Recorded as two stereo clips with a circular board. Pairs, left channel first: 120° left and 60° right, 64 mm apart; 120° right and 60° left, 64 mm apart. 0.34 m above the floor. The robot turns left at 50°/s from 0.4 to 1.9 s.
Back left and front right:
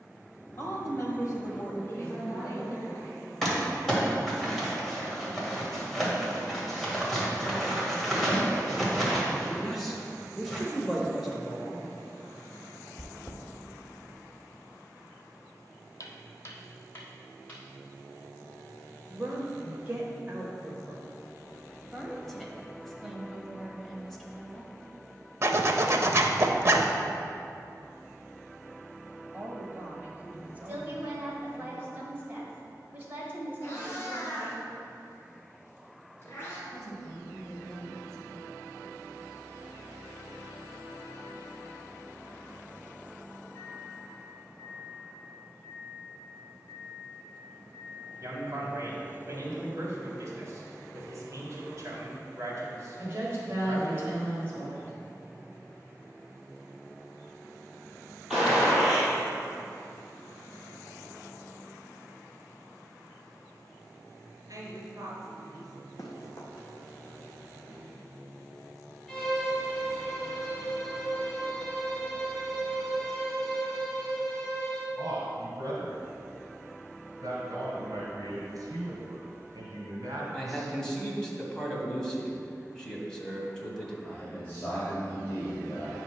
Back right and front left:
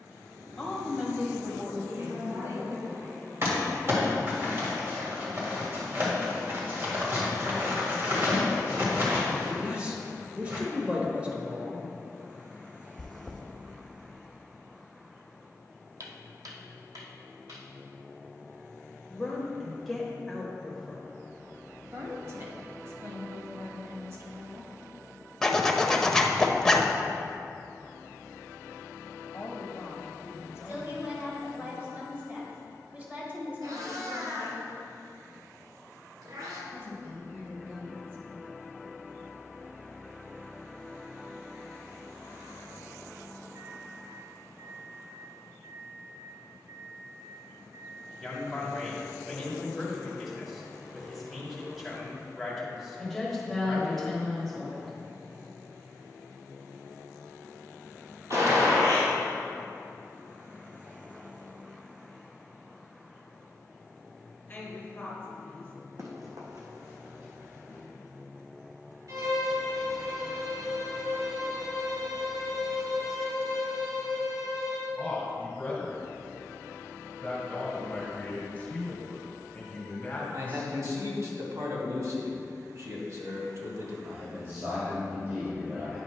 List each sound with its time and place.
0.6 s a woman speaking: 150° left, 1.6 m; by 2.9 s 85° left, 1.6 m
1.9 s a woman speaking: 80° left, 2 m
3.4 s crumpling: 35° left, 1.7 m
9.6 s a man speaking: 40° left, 1.2 m
13.0 s chewing: 170° left, 0.8 m
16.0 s footsteps: 90° left, 0.8 m; by 17.6 s 55° left, 1.9 m
19.1 s a woman speaking: 25° right, 0.9 m
21.9 s a woman speaking: 35° left, 1.3 m
25.4 s a zipper: 45° right, 0.5 m
29.3 s a woman speaking: 110° right, 1.1 m
30.6 s a woman speaking: straight ahead, 2 m
33.6 s a cat meowing: 65° left, 1.7 m
36.7 s a woman speaking: 40° left, 1.6 m
43.5 s a microwave: 90° left, 1.9 m
48.2 s a man speaking: 30° right, 1.9 m
53.0 s a woman speaking: 35° right, 1.3 m
58.3 s a gunshot: 30° left, 2.5 m
64.5 s a woman speaking: 65° right, 2.0 m
66.0 s running footsteps: 100° left, 1.2 m; by 67.8 s 25° left, 2.5 m
69.1 s a violin: 40° left, 1.6 m
75.0 s a man speaking: 60° right, 2 m
80.3 s a man speaking: 40° left, 1.7 m
84.0 s a man speaking: 75° left, 1.9 m